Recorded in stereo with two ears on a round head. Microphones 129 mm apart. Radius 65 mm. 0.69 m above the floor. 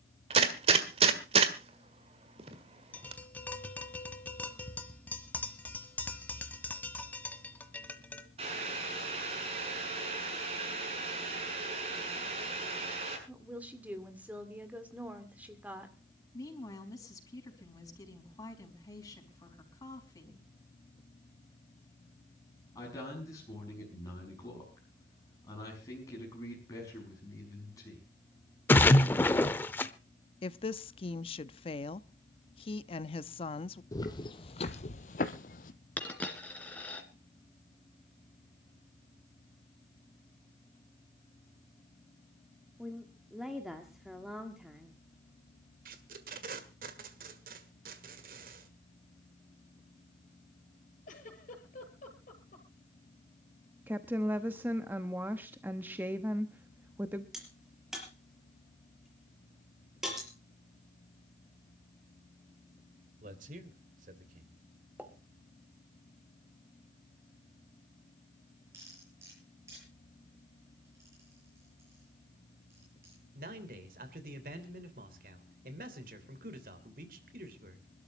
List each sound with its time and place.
0.3 s a gunshot: 40° right (ahead or behind), 1.6 m
2.9 s tapping: 10° left (ahead or behind), 1.2 m
8.4 s boiling: 40° right (ahead or behind), 7 m
13.3 s a woman speaking: 10° right (ahead or behind), 2.0 m
16.3 s a woman speaking: 25° left (ahead or behind), 4.5 m
22.8 s a man speaking: 20° left (ahead or behind), 5.5 m
28.7 s a splash: 15° left (ahead or behind), 0.8 m
30.4 s a woman speaking: 40° left (ahead or behind), 0.6 m
33.9 s footsteps: 25° left (ahead or behind), 1.4 m; by 35.7 s 60° left (ahead or behind), 1.4 m
36.0 s a dropped coin: 10° left (ahead or behind), 2.5 m
42.8 s a woman speaking: 5° right (ahead or behind), 1.4 m
45.9 s tape being pulled: 70° right (ahead or behind), 1.7 m
51.1 s a giggle: 60° left (ahead or behind), 4 m
53.9 s a woman speaking: 15° right (ahead or behind), 0.8 m
57.3 s a crack: 5° right (ahead or behind), 5 m
63.2 s a man speaking: 60° right (ahead or behind), 2.5 m
65.0 s a pop: 10° right (ahead or behind), 1.8 m
68.7 s cutlery clinking: 20° right (ahead or behind), 9.5 m
73.3 s a man speaking: 70° right (ahead or behind), 3 m